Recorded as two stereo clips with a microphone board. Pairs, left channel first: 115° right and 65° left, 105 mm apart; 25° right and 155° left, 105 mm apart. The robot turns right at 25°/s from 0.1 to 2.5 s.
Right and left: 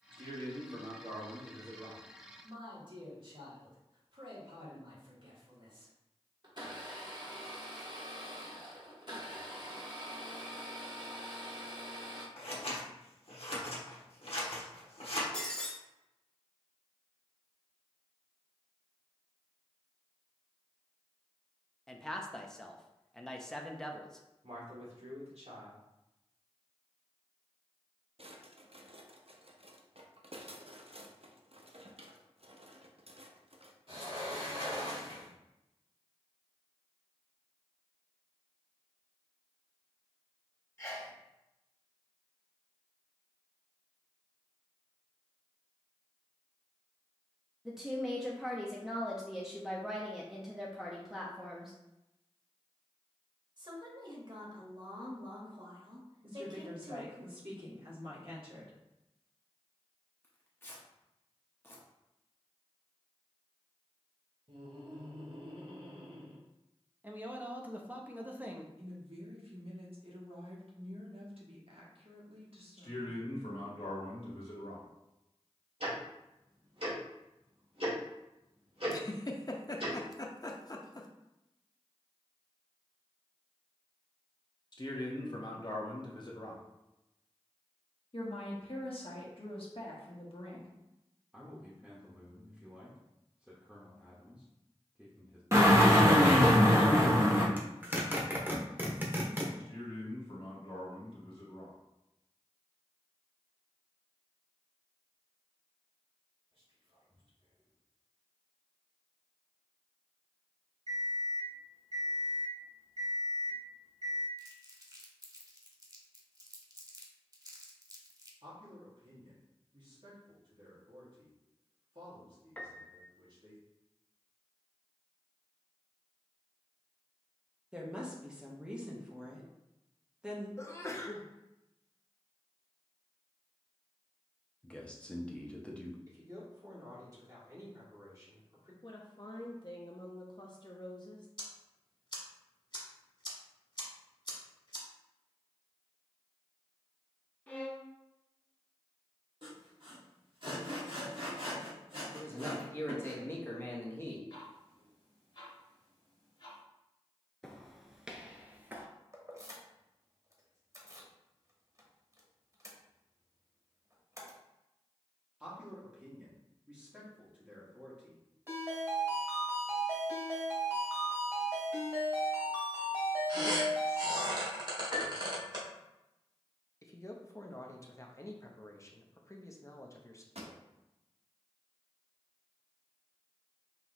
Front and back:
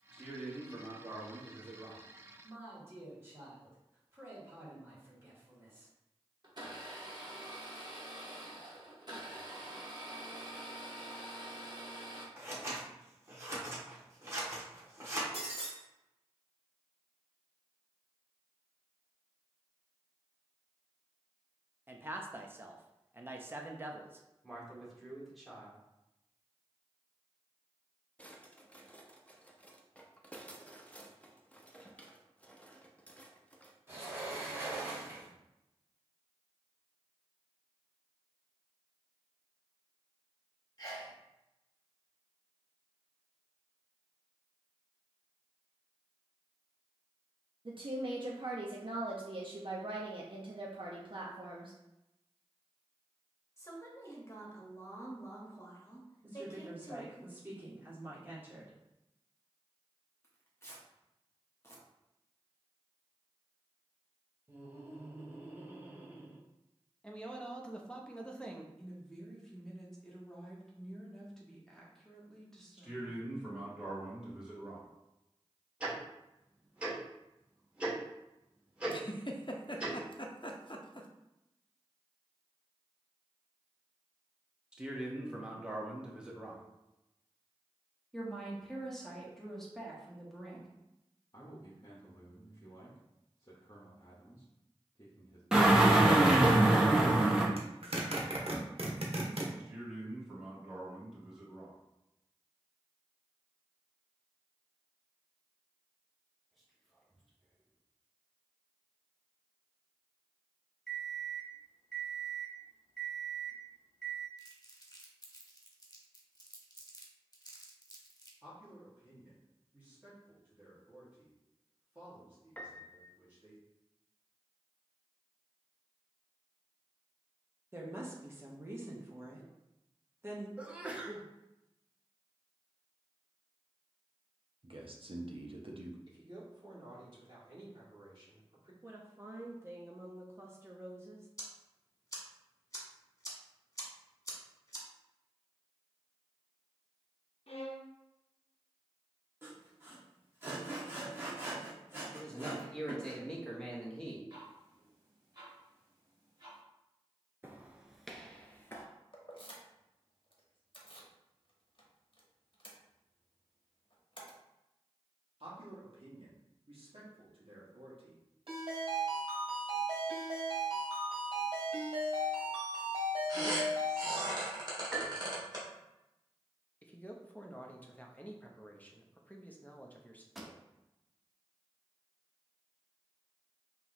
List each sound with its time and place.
0.1 s a man speaking: 80° left, 1.5 m; by 2.0 s 125° left, 1.5 m
2.4 s a man speaking: 95° left, 2 m
6.4 s a blender: 110° left, 1.1 m
12.4 s scissors: 140° right, 1.1 m
15.3 s breaking glass: 165° left, 1.5 m
21.9 s a man speaking: 170° left, 0.5 m
24.4 s a man speaking: 70° left, 1.6 m
28.2 s a drawer: 55° left, 0.6 m
33.9 s a sliding door: 95° left, 2 m
40.8 s a sneeze: 60° right, 1.3 m
47.6 s a woman speaking: 150° left, 0.6 m
53.6 s a woman speaking: 35° left, 1.2 m
56.2 s a woman speaking: 90° left, 2 m
60.2 s tearing paper: 60° right, 1.1 m
64.5 s laughter: 95° left, 1.0 m
67.0 s a man speaking: 40° left, 0.6 m
68.8 s a woman speaking: 65° left, 1.3 m
72.8 s a man speaking: 120° right, 1.6 m
75.8 s ticking: 80° left, 2 m
78.9 s a giggle: 60° right, 0.5 m
84.7 s a man speaking: 125° right, 1.0 m
88.1 s a woman speaking: 110° right, 1.3 m
91.3 s a man speaking: 10° right, 1.0 m
95.5 s a drill: 85° left, 1.1 m
97.6 s a zipper: 140° left, 0.9 m
99.6 s a man speaking: 120° right, 1.8 m
106.5 s whispering: 70° left, 1.8 m
110.9 s an alarm clock: 65° left, 1.3 m
114.4 s crumpling: 25° left, 0.9 m
118.4 s a man speaking: 90° left, 1.9 m
122.6 s a piano: 65° right, 0.5 m
127.7 s a woman speaking: 135° left, 1.0 m
130.6 s a sneeze: 140° right, 0.7 m
134.6 s a man speaking: 170° left, 0.8 m
136.1 s a man speaking: 125° left, 2 m
138.8 s a woman speaking: 140° right, 0.6 m
141.4 s ticking: 75° right, 1.4 m
147.5 s a violin: 40° right, 0.6 m
149.4 s sawing: 95° left, 1.7 m
152.1 s a man speaking: 90° right, 1.0 m
154.3 s ticking: 155° right, 1.9 m
157.4 s footsteps: 175° left, 0.7 m; by 158.9 s 15° left, 0.8 m
159.1 s keys jangling: 10° left, 0.9 m
165.4 s a man speaking: 145° left, 1.4 m
168.5 s a ringtone: 130° left, 2 m
173.3 s a squeak: 110° left, 1.6 m
174.9 s a piano: 70° left, 1.0 m
176.8 s a man speaking: 85° right, 0.6 m
180.3 s a pop: 70° left, 0.8 m